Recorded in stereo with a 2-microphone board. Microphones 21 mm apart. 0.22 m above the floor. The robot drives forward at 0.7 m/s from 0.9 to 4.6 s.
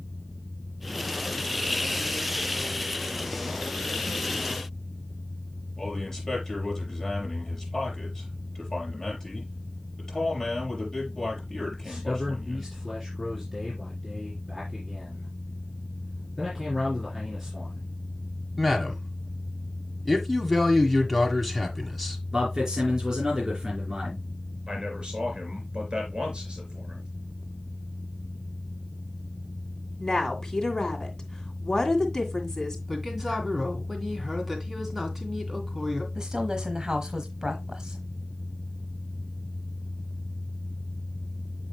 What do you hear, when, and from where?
5.8 s a man speaking: 25° left (ahead or behind), 5 m
11.8 s a man speaking: 5° left (ahead or behind), 2.5 m
18.6 s a man speaking: 5° left (ahead or behind), 1.7 m
22.3 s a man speaking: 20° right (ahead or behind), 3.5 m
24.7 s a man speaking: 40° right (ahead or behind), 4 m
30.0 s a woman speaking: 35° left (ahead or behind), 2 m
32.9 s a woman speaking: 5° right (ahead or behind), 2.5 m
36.1 s a woman speaking: 30° right (ahead or behind), 1.1 m